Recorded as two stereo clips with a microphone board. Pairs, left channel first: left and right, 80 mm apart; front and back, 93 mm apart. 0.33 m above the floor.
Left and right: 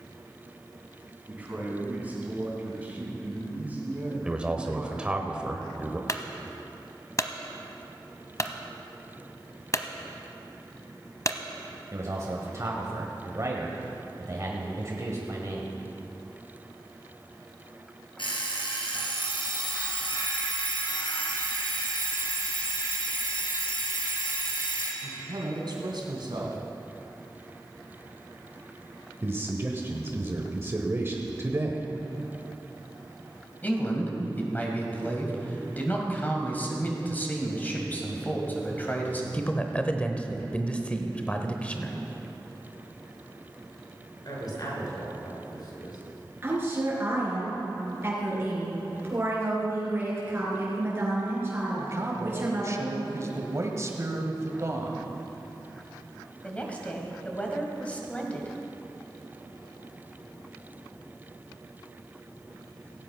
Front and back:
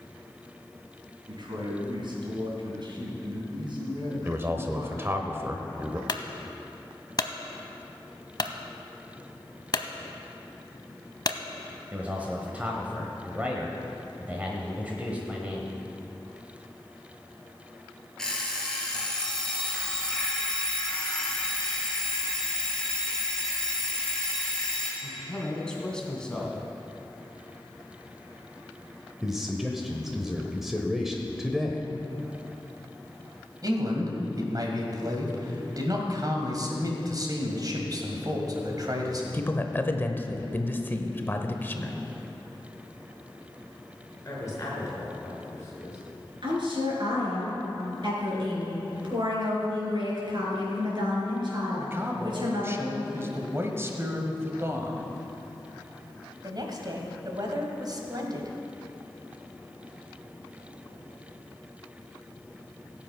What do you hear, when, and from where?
1.3 s a man speaking: 160° right, 3 m
4.2 s a man speaking: 150° right, 0.9 m
6.1 s a clunk: 40° left, 0.7 m
11.9 s a man speaking: 110° right, 1.4 m
18.2 s an alarm clock: 85° left, 3 m
25.0 s a man speaking: 80° right, 2.5 m
29.2 s a man speaking: 95° right, 1.0 m
33.6 s a man speaking: 155° left, 2 m
39.3 s a man speaking: 35° left, 0.9 m
44.2 s a woman speaking: 60° left, 5 m
46.4 s a woman speaking: 150° right, 5 m
51.8 s a man speaking: 125° right, 1.5 m
56.4 s a woman speaking: 160° left, 1.8 m